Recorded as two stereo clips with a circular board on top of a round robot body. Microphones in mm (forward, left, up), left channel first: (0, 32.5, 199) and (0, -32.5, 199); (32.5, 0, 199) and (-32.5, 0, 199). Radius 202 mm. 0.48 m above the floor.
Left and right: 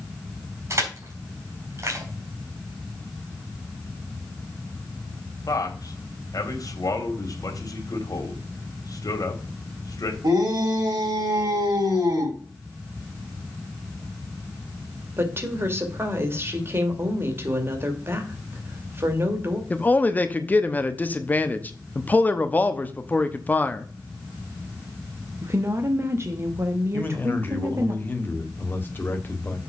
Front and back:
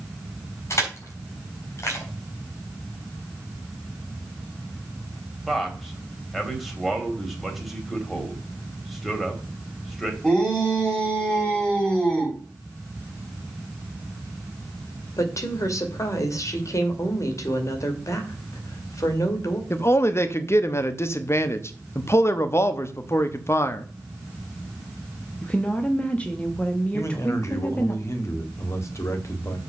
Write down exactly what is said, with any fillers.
Fox, having swallowed as much as he could hold, stood up, stretched. Boo! But to her surprise, she came only to another bath, for no door. If only they could get him at a disadvantage and pull their revolvers before he could fire. You cannot imagine in what a mere Human energy will only hinder it unless directed by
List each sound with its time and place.
0.7 s crushing: 45° right, 4 m
5.5 s a man speaking: 90° left, 2.5 m
10.2 s a shout: 75° right, 5 m
15.2 s a woman speaking: 40° right, 2 m
19.7 s a man speaking: 35° left, 1.1 m
25.4 s a woman speaking: 65° right, 1.3 m
26.9 s a man speaking: 35° left, 2 m